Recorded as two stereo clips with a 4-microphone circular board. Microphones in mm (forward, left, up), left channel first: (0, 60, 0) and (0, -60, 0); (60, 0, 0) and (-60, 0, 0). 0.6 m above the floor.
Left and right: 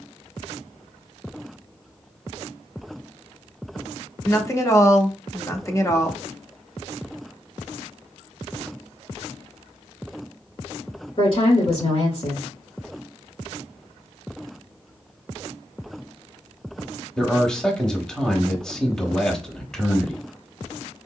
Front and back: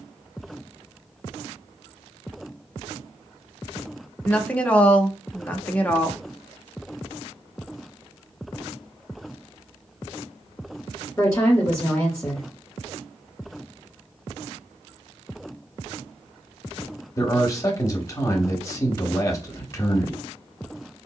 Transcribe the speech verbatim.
Nothing at all. Nothing at all. For a time, there was no answer. There are seconds of time that seem to last an eternity.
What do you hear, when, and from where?
4.2 s a woman speaking: 60° left, 0.7 m
11.2 s a woman speaking: 70° left, 2.0 m
17.2 s a man speaking: 10° left, 1.0 m